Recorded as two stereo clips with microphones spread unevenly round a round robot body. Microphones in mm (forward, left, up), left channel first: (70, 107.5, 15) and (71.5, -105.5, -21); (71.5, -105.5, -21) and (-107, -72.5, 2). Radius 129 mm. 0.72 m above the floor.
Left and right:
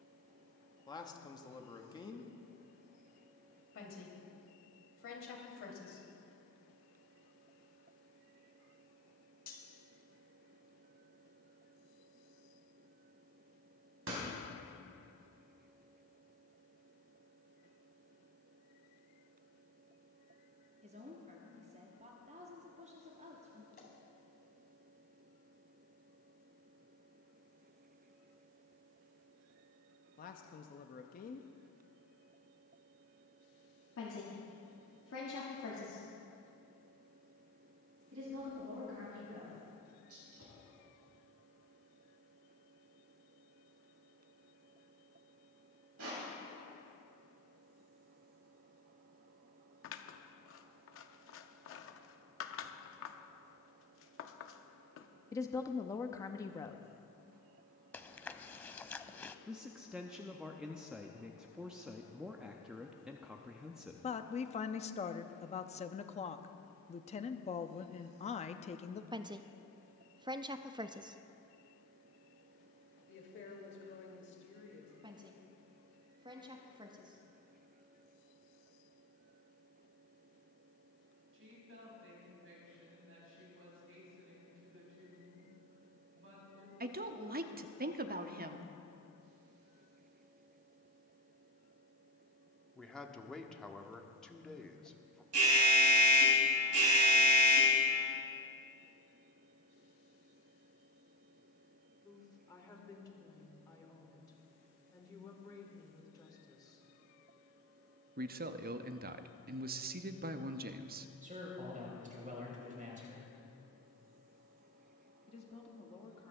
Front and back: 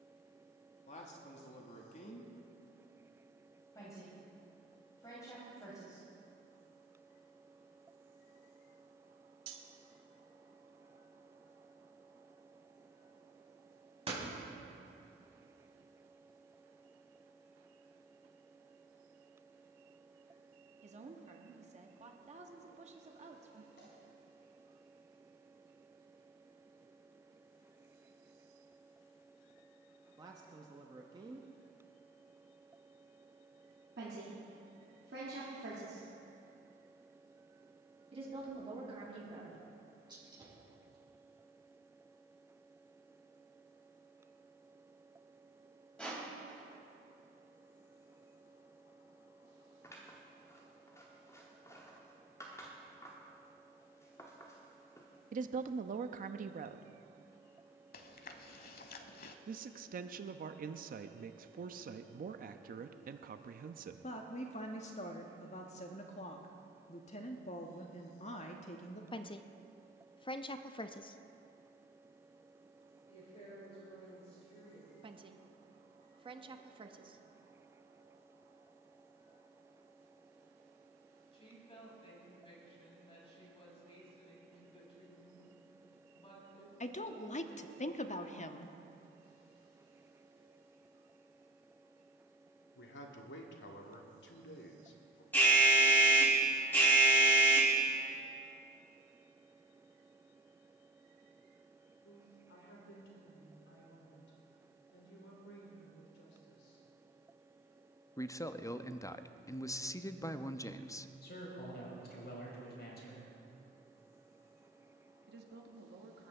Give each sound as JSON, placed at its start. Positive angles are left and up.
{"t": 0.9, "sound": "a man speaking", "azimuth_deg": 15, "distance_m": 1.3}
{"t": 3.8, "sound": "a woman speaking", "azimuth_deg": 70, "distance_m": 3.0}
{"t": 9.5, "sound": "cutlery clinking", "azimuth_deg": 150, "distance_m": 1.1}
{"t": 14.1, "sound": "a door slam", "azimuth_deg": -135, "distance_m": 4.5}
{"t": 20.8, "sound": "a woman speaking", "azimuth_deg": -140, "distance_m": 1.3}
{"t": 23.7, "sound": "a pop", "azimuth_deg": 45, "distance_m": 3.5}
{"t": 30.2, "sound": "a man speaking", "azimuth_deg": 105, "distance_m": 0.7}
{"t": 34.0, "sound": "a woman speaking", "azimuth_deg": 125, "distance_m": 1.7}
{"t": 38.1, "sound": "a woman speaking", "azimuth_deg": -130, "distance_m": 6.0}
{"t": 40.1, "sound": "a gunshot", "azimuth_deg": -125, "distance_m": 6.5}
{"t": 46.0, "sound": "crushing", "azimuth_deg": -95, "distance_m": 5.0}
{"t": 49.8, "sound": "scissors", "azimuth_deg": 65, "distance_m": 0.9}
{"t": 55.3, "sound": "a woman speaking", "azimuth_deg": 170, "distance_m": 0.5}
{"t": 57.9, "sound": "chewing", "azimuth_deg": 20, "distance_m": 0.7}
{"t": 59.5, "sound": "a man speaking", "azimuth_deg": -165, "distance_m": 0.6}
{"t": 64.0, "sound": "a woman speaking", "azimuth_deg": 30, "distance_m": 0.8}
{"t": 69.1, "sound": "a woman speaking", "azimuth_deg": -45, "distance_m": 0.5}
{"t": 73.1, "sound": "a woman speaking", "azimuth_deg": 55, "distance_m": 2.5}
{"t": 75.0, "sound": "a woman speaking", "azimuth_deg": -135, "distance_m": 1.0}
{"t": 81.3, "sound": "a woman speaking", "azimuth_deg": -70, "distance_m": 6.0}
{"t": 86.8, "sound": "a woman speaking", "azimuth_deg": -55, "distance_m": 0.9}
{"t": 92.8, "sound": "a man speaking", "azimuth_deg": 0, "distance_m": 1.3}
{"t": 95.3, "sound": "an alarm", "azimuth_deg": -90, "distance_m": 5.5}
{"t": 102.0, "sound": "a woman speaking", "azimuth_deg": 15, "distance_m": 2.5}
{"t": 108.2, "sound": "a man speaking", "azimuth_deg": -75, "distance_m": 0.6}
{"t": 111.2, "sound": "a man speaking", "azimuth_deg": -35, "distance_m": 4.5}
{"t": 115.3, "sound": "a woman speaking", "azimuth_deg": 160, "distance_m": 1.4}